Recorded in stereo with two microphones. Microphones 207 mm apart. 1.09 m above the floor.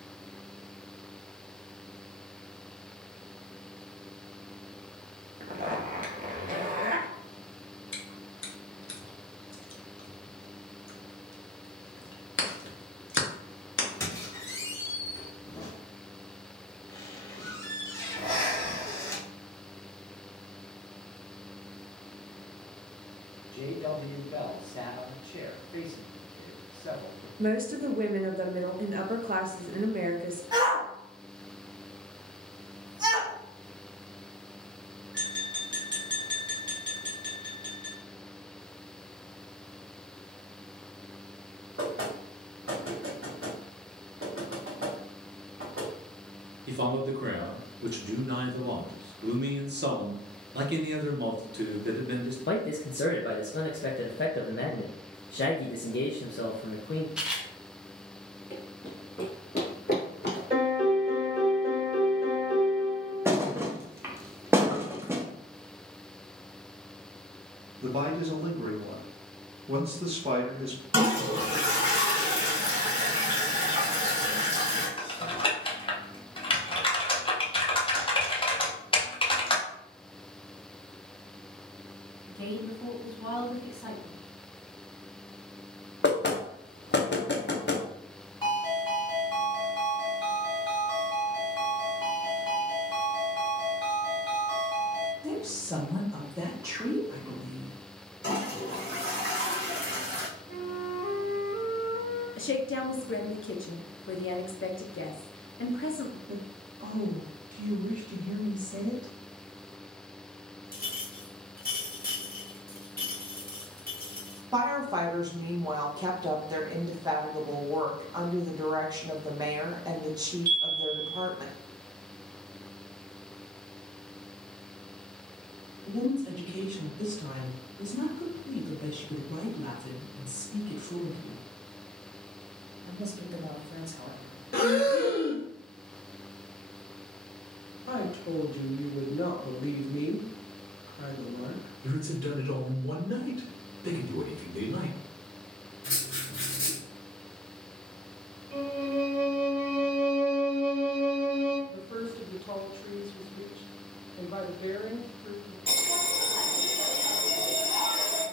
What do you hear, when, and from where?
5.4 s a zipper: 40° right (ahead or behind), 0.7 m
7.9 s chewing: 70° left (ahead or behind), 0.7 m
14.0 s a squeak: 15° left (ahead or behind), 0.8 m
18.2 s breathing: 25° right (ahead or behind), 1.4 m
23.5 s a man speaking: 20° left (ahead or behind), 1.1 m
27.4 s a woman speaking: 40° right (ahead or behind), 0.6 m
30.5 s a shout: 20° right (ahead or behind), 0.9 m
35.1 s tapping: 60° right (ahead or behind), 1.3 m
41.8 s knocking: 85° right, 1.3 m
46.7 s a man speaking: 55° right (ahead or behind), 0.9 m
52.5 s a man speaking: 60° left (ahead or behind), 0.5 m
57.2 s a camera shutter: 5° right (ahead or behind), 0.7 m
58.5 s running footsteps: 10° right (ahead or behind), 1.2 m; by 60.4 s 55° left (ahead or behind), 1.8 m
60.5 s a piano: 30° right (ahead or behind), 1.2 m
63.2 s a thud: 10° right (ahead or behind), 0.6 m
67.8 s a man speaking: 30° right (ahead or behind), 0.7 m
70.9 s a toilet flushing: 25° right (ahead or behind), 1.9 m
75.0 s typing on a keyboard: 25° left (ahead or behind), 0.6 m
82.3 s a woman speaking: 15° left (ahead or behind), 1.6 m
86.0 s knocking: 60° left (ahead or behind), 0.6 m
88.4 s a ringtone: 25° left (ahead or behind), 1.9 m
95.2 s a woman speaking: 15° right (ahead or behind), 0.7 m
98.2 s a toilet flushing: 60° left (ahead or behind), 1.5 m
100.5 s a flute: 40° left (ahead or behind), 0.7 m
102.4 s a woman speaking: 75° left (ahead or behind), 0.6 m
106.3 s a woman speaking: 40° right (ahead or behind), 1.1 m
110.7 s a clink: 45° left (ahead or behind), 0.9 m
114.5 s a woman speaking: 20° right (ahead or behind), 0.6 m
120.5 s a chime: 60° right (ahead or behind), 1.8 m
125.9 s a woman speaking: 35° left (ahead or behind), 1.3 m
132.8 s a woman speaking: 55° right (ahead or behind), 1.1 m
134.5 s breathing: 50° left (ahead or behind), 0.6 m
137.9 s a woman speaking: 75° left (ahead or behind), 1.3 m
141.8 s a man speaking: 75° right (ahead or behind), 1.3 m
145.8 s writing: 75° left (ahead or behind), 1.5 m
148.5 s a violin: 35° right (ahead or behind), 1.8 m
151.7 s a woman speaking: 25° left (ahead or behind), 0.7 m
155.7 s a bell: 30° right (ahead or behind), 0.9 m